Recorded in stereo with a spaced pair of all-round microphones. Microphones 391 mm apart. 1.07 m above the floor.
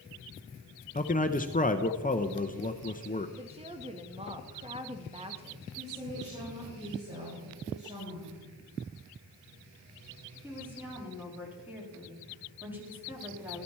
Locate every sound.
0.9 s a man speaking: 20° left (ahead or behind), 0.5 m
3.4 s a woman speaking: 15° right (ahead or behind), 1.4 m
5.8 s a woman speaking: 15° right (ahead or behind), 5.5 m
10.4 s a woman speaking: 5° right (ahead or behind), 3 m